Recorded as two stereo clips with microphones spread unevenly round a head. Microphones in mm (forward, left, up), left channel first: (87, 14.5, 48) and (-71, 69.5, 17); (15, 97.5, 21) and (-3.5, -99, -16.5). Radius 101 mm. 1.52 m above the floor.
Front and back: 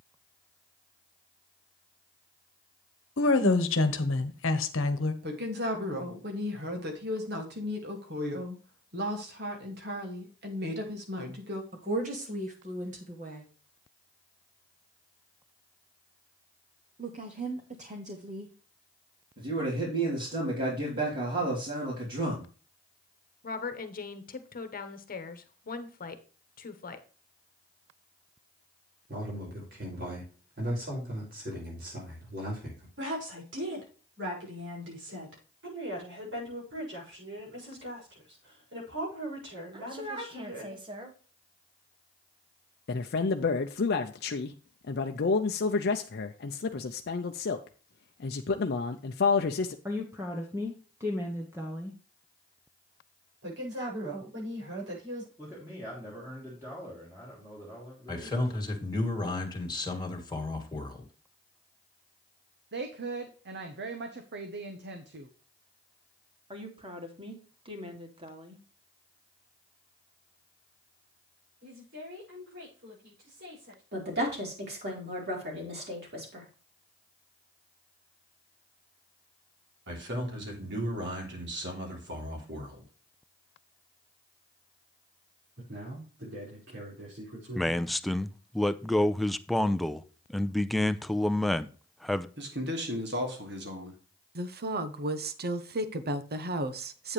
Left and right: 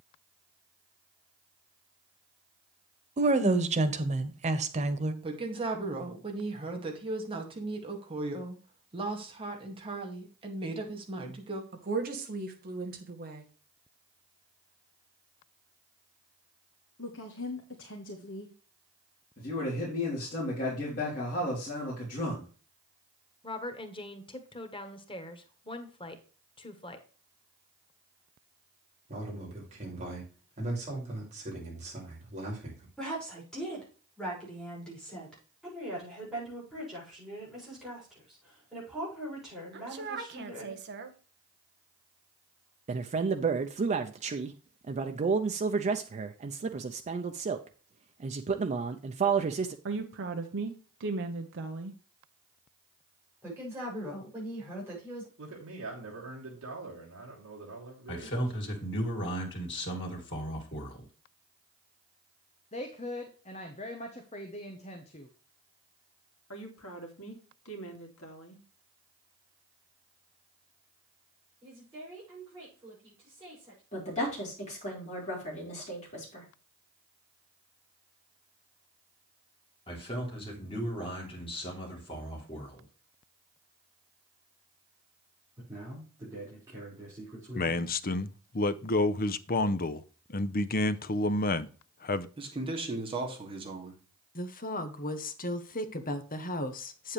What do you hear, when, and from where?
3.2 s a woman speaking: 40° right, 1.1 m
5.2 s a woman speaking: 160° right, 2 m
11.7 s a woman speaking: 145° right, 2 m
17.0 s a woman speaking: 115° left, 1.5 m
19.4 s a man speaking: 135° left, 3.5 m
23.4 s a woman speaking: 20° left, 1.3 m
29.1 s a man speaking: 155° right, 5.5 m
33.0 s a woman speaking: 170° left, 5.5 m
35.6 s a woman speaking: 175° left, 7.5 m
39.7 s a woman speaking: 135° right, 1.4 m
42.9 s a man speaking: 50° right, 0.6 m
49.9 s a woman speaking: 125° right, 1.0 m
53.4 s a woman speaking: 175° right, 7 m
55.4 s a man speaking: 120° right, 3 m
58.1 s a man speaking: 50° left, 2.5 m
62.7 s a woman speaking: 145° left, 1.1 m
66.5 s a woman speaking: 100° left, 2.5 m
71.6 s a woman speaking: 170° right, 6.5 m
73.9 s a woman speaking: 145° left, 5 m
79.9 s a man speaking: 150° left, 3.5 m
85.6 s a man speaking: 170° right, 5 m
87.5 s a man speaking: 65° left, 0.6 m
92.4 s a man speaking: 165° right, 2.5 m
94.3 s a woman speaking: 135° left, 1.0 m